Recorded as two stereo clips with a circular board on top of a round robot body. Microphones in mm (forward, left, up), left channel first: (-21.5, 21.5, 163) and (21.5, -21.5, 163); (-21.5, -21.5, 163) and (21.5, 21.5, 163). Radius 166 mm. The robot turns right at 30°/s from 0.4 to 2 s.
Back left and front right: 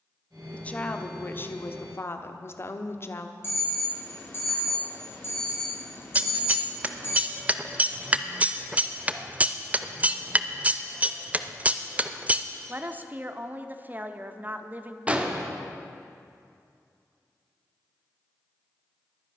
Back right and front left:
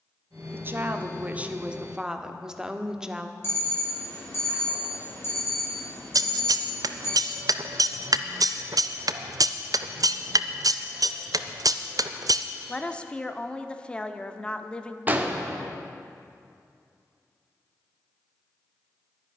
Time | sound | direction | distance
0.5 | a woman speaking | 75° left | 1.2 m
3.4 | an alarm | straight behind | 5 m
6.2 | scissors | 25° left | 0.5 m
12.7 | a woman speaking | 75° right | 1.1 m
15.1 | an explosion | 5° left | 1.7 m